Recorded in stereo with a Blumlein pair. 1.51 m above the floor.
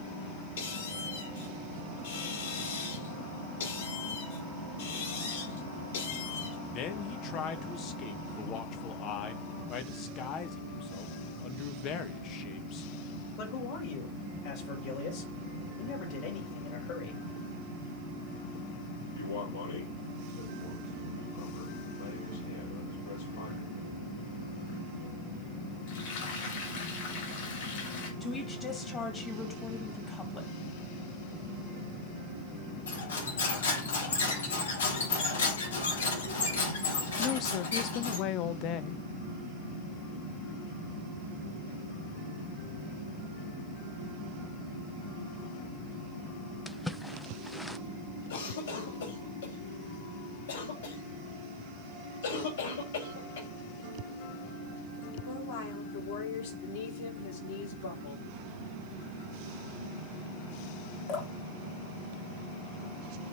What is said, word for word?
Then he tried to escape the watchful eye by disguising himself under various shapes. But who are you? Asked Vergilius. You never did anything in a hurry. You want money? Said Mortis, laying his hand on his breastplate. To each discharge, he retorted with a couplet. No, sir, he's been away all day. Beneath him, his knees buckled.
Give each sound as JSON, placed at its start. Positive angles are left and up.
{"t": 0.6, "sound": "a squeak", "azimuth_deg": 60, "distance_m": 9.0}
{"t": 6.7, "sound": "a man speaking", "azimuth_deg": 35, "distance_m": 1.3}
{"t": 13.4, "sound": "a man speaking", "azimuth_deg": 40, "distance_m": 3.5}
{"t": 19.1, "sound": "a man speaking", "azimuth_deg": 70, "distance_m": 7.5}
{"t": 25.9, "sound": "frying", "azimuth_deg": 50, "distance_m": 5.5}
{"t": 28.2, "sound": "a woman speaking", "azimuth_deg": 20, "distance_m": 2.5}
{"t": 32.9, "sound": "cutlery clinking", "azimuth_deg": 65, "distance_m": 4.0}
{"t": 37.2, "sound": "a woman speaking", "azimuth_deg": 35, "distance_m": 1.0}
{"t": 46.7, "sound": "a splash", "azimuth_deg": 5, "distance_m": 0.6}
{"t": 48.3, "sound": "a cough", "azimuth_deg": 65, "distance_m": 6.5}
{"t": 55.2, "sound": "a woman speaking", "azimuth_deg": 50, "distance_m": 4.5}
{"t": 56.6, "sound": "a woman speaking", "azimuth_deg": 50, "distance_m": 5.0}
{"t": 61.1, "sound": "dripping", "azimuth_deg": 30, "distance_m": 2.5}